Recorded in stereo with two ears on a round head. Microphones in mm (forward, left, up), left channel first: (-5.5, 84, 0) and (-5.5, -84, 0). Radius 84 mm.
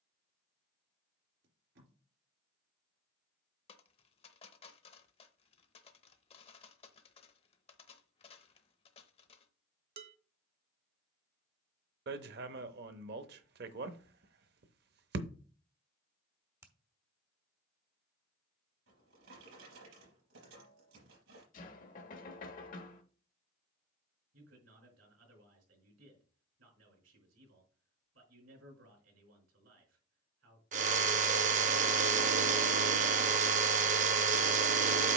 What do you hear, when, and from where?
1.4 s tape being pulled: 70° right (ahead or behind), 3.5 m
3.7 s a dropped coin: 30° left (ahead or behind), 0.8 m
10.0 s dishes clattering: 50° right (ahead or behind), 1.0 m
12.1 s hammering: 55° right (ahead or behind), 0.7 m
16.6 s a finger snap: 15° right (ahead or behind), 1.2 m
18.9 s a drawer: 85° right, 4 m
21.5 s knocking: 45° left (ahead or behind), 1.1 m
24.3 s a man speaking: 75° right (ahead or behind), 4 m
30.7 s a drill: 40° right (ahead or behind), 0.8 m